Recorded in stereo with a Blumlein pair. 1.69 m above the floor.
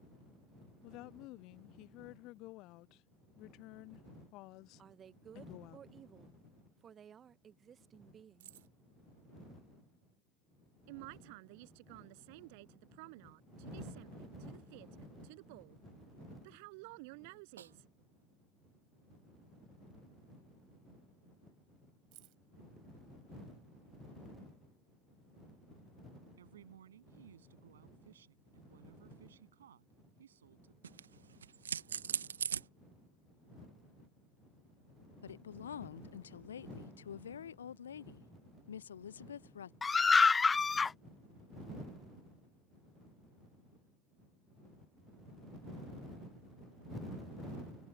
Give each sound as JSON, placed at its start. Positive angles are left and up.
{"t": 0.8, "sound": "a woman speaking", "azimuth_deg": 40}
{"t": 4.8, "sound": "a woman speaking", "azimuth_deg": -25}
{"t": 8.4, "sound": "keys jangling", "azimuth_deg": -55}
{"t": 10.9, "sound": "a man speaking", "azimuth_deg": -45}
{"t": 17.6, "sound": "a snare drum", "azimuth_deg": -65}
{"t": 22.1, "sound": "keys jangling", "azimuth_deg": -40}
{"t": 26.4, "sound": "a woman speaking", "azimuth_deg": -65}
{"t": 30.8, "sound": "tearing paper", "azimuth_deg": -70}
{"t": 35.2, "sound": "a woman speaking", "azimuth_deg": 65}
{"t": 39.8, "sound": "a scream", "azimuth_deg": 15}